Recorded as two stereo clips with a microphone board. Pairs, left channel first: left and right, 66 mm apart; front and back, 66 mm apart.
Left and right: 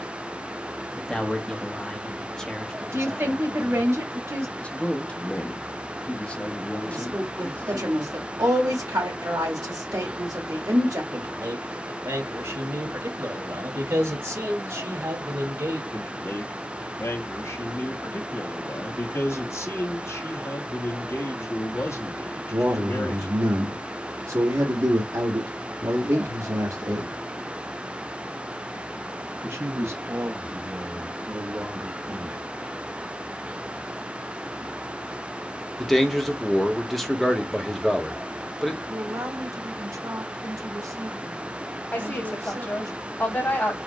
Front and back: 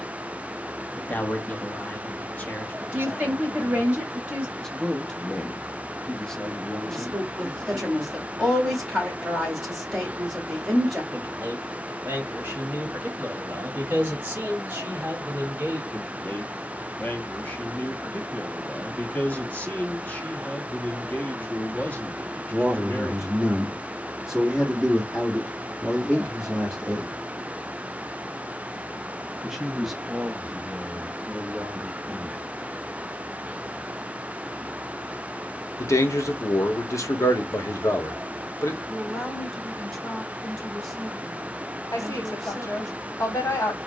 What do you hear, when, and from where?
1.0 s a man speaking: 20° left, 0.8 m
2.9 s a woman speaking: 115° right, 1.7 m
4.6 s a man speaking: 70° left, 0.7 m
6.9 s a woman speaking: 90° right, 2.5 m
11.1 s a man speaking: 120° right, 1.9 m
15.9 s a man speaking: 60° left, 1.1 m
22.5 s a man speaking: 95° right, 1.3 m
29.4 s a man speaking: 95° right, 0.6 m
35.8 s a man speaking: 5° left, 0.9 m
38.9 s a woman speaking: 85° right, 1.5 m
41.9 s a woman speaking: 35° left, 1.3 m